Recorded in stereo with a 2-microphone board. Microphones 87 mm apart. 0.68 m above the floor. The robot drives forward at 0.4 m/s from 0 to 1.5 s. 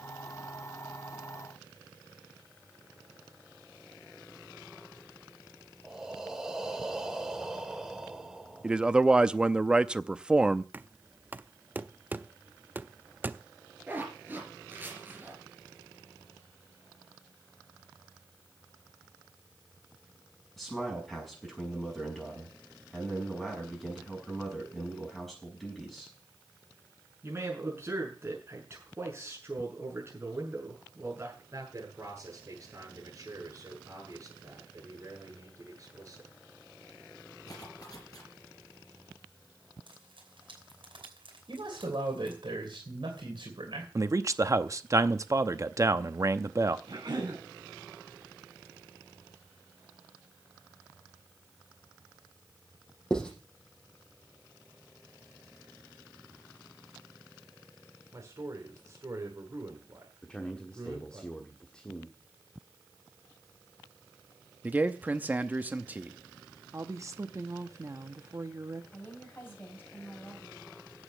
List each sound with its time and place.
5.8 s breathing: 5° right (ahead or behind), 2 m
8.6 s a man speaking: 10° right (ahead or behind), 0.5 m
10.7 s knocking: 20° right (ahead or behind), 0.5 m
13.9 s a zipper: 20° right (ahead or behind), 3.5 m
20.6 s a man speaking: centre (ahead or behind), 6 m
27.2 s a man speaking: 30° right (ahead or behind), 6.5 m
31.5 s a man speaking: 30° right (ahead or behind), 8 m
37.5 s a zipper: 45° left (ahead or behind), 3.5 m
39.9 s frying: 80° right, 5.5 m
41.5 s a man speaking: 70° right (ahead or behind), 3 m
44.0 s a man speaking: 35° right (ahead or behind), 0.7 m
46.9 s a cough: 55° right (ahead or behind), 7 m
53.1 s writing: 10° left (ahead or behind), 5.5 m
58.1 s a man speaking: 35° right (ahead or behind), 2.5 m
60.2 s a man speaking: 10° left (ahead or behind), 1.4 m
64.6 s a man speaking: 20° right (ahead or behind), 0.8 m
66.7 s a woman speaking: 35° right (ahead or behind), 0.9 m
68.9 s a woman speaking: 25° left (ahead or behind), 5 m